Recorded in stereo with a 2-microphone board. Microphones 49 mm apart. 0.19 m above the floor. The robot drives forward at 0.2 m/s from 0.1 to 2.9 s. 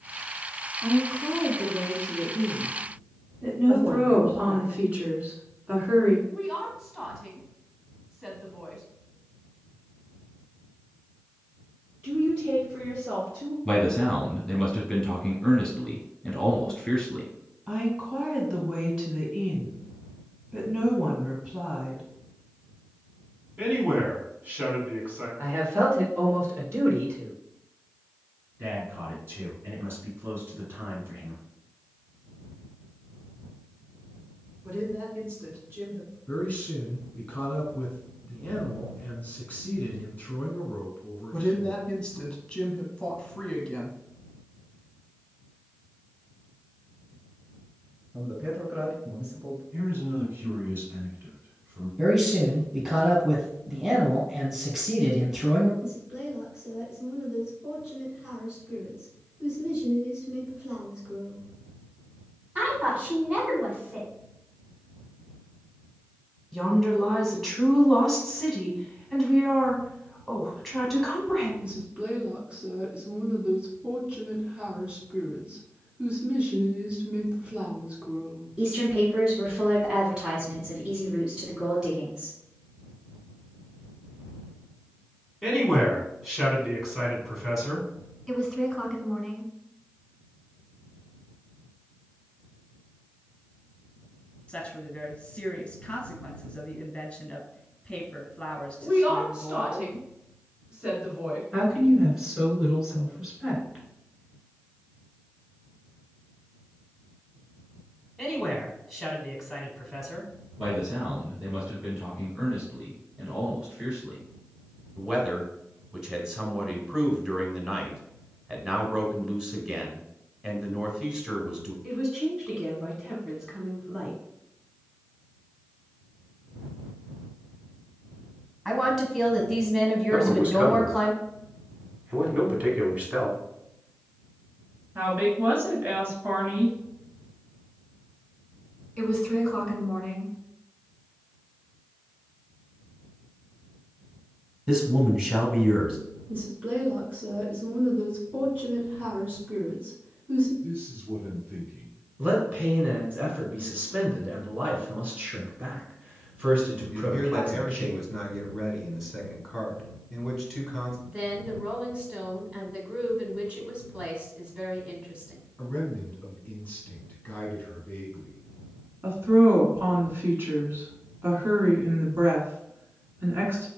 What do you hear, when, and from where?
0.8 s a woman speaking: 30° right (ahead or behind), 1.7 m; by 4.7 s 25° right (ahead or behind), 1.8 m
3.7 s a woman speaking: 30° right (ahead or behind), 1.6 m
6.3 s a woman speaking: 5° right (ahead or behind), 1.3 m
12.0 s a woman speaking: 40° right (ahead or behind), 2.5 m
13.7 s a man speaking: 5° left (ahead or behind), 1.2 m
17.7 s a woman speaking: 25° right (ahead or behind), 1.9 m
23.6 s a man speaking: 35° right (ahead or behind), 1.8 m
25.4 s a man speaking: 55° right (ahead or behind), 2.5 m
28.6 s a man speaking: 55° right (ahead or behind), 2 m
34.6 s a woman speaking: 50° right (ahead or behind), 2 m
36.3 s a man speaking: 30° left (ahead or behind), 1.5 m
41.3 s a woman speaking: 20° left (ahead or behind), 1.2 m
48.1 s a man speaking: 30° right (ahead or behind), 1.8 m
49.7 s a man speaking: 50° right (ahead or behind), 2 m
52.0 s a man speaking: 10° right (ahead or behind), 2 m
55.8 s a woman speaking: 15° right (ahead or behind), 2 m
62.5 s a woman speaking: 30° right (ahead or behind), 1.7 m
66.5 s a woman speaking: 5° left (ahead or behind), 1.0 m
71.6 s a woman speaking: 20° right (ahead or behind), 1.9 m
78.6 s a woman speaking: 15° right (ahead or behind), 1.4 m
85.4 s a man speaking: centre (ahead or behind), 1.7 m
88.3 s a woman speaking: 5° right (ahead or behind), 1.2 m
94.5 s a woman speaking: 20° left (ahead or behind), 1.1 m
98.8 s a woman speaking: 20° right (ahead or behind), 2 m
101.5 s a woman speaking: 5° right (ahead or behind), 2.5 m
108.2 s a man speaking: centre (ahead or behind), 1.2 m
110.6 s a man speaking: 15° right (ahead or behind), 2 m
115.0 s a man speaking: 15° right (ahead or behind), 1.0 m
121.8 s a woman speaking: 10° right (ahead or behind), 1.2 m
128.7 s a woman speaking: 10° right (ahead or behind), 1.5 m
130.1 s a man speaking: 30° right (ahead or behind), 1.2 m
134.9 s a woman speaking: 45° right (ahead or behind), 1.8 m
139.0 s a woman speaking: 15° left (ahead or behind), 1.8 m
144.7 s a man speaking: 15° right (ahead or behind), 1.2 m
146.3 s a woman speaking: 40° right (ahead or behind), 1.7 m
150.6 s a man speaking: 60° right (ahead or behind), 2 m
152.2 s a man speaking: 35° right (ahead or behind), 1.9 m
156.9 s a man speaking: centre (ahead or behind), 1.5 m
161.1 s a woman speaking: 20° right (ahead or behind), 1.1 m
165.6 s a man speaking: 30° left (ahead or behind), 1.8 m
169.0 s a woman speaking: 50° right (ahead or behind), 1.5 m